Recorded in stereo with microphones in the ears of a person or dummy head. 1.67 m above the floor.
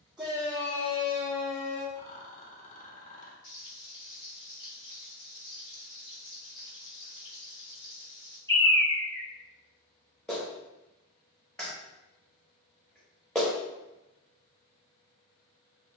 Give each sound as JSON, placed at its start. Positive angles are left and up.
{"t": 0.2, "sound": "a shout", "side_deg": 0, "distance_m": 0.6}
{"t": 1.9, "sound": "a rattle", "side_deg": 40, "distance_m": 1.0}
{"t": 3.4, "sound": "frying", "side_deg": 35, "distance_m": 1.2}
{"t": 8.5, "sound": "a bird", "side_deg": 15, "distance_m": 0.7}
{"t": 10.3, "sound": "a clap", "side_deg": 0, "distance_m": 0.9}